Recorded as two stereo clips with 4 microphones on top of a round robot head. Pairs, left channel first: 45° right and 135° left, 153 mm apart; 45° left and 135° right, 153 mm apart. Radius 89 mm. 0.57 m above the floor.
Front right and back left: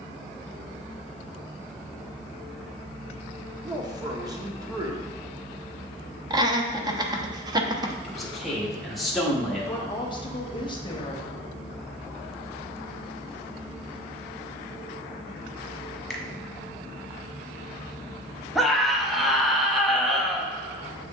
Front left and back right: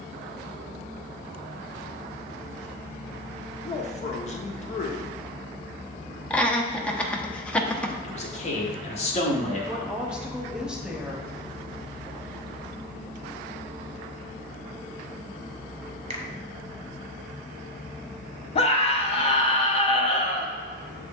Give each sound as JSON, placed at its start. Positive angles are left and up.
{"t": 3.6, "sound": "a man speaking", "azimuth_deg": 75, "distance_m": 1.2}
{"t": 6.3, "sound": "laughter", "azimuth_deg": 115, "distance_m": 0.9}
{"t": 8.0, "sound": "a man speaking", "azimuth_deg": 45, "distance_m": 1.6}
{"t": 9.7, "sound": "a woman speaking", "azimuth_deg": -55, "distance_m": 1.1}
{"t": 16.1, "sound": "a finger snap", "azimuth_deg": -135, "distance_m": 1.2}
{"t": 18.6, "sound": "a scream", "azimuth_deg": 45, "distance_m": 1.1}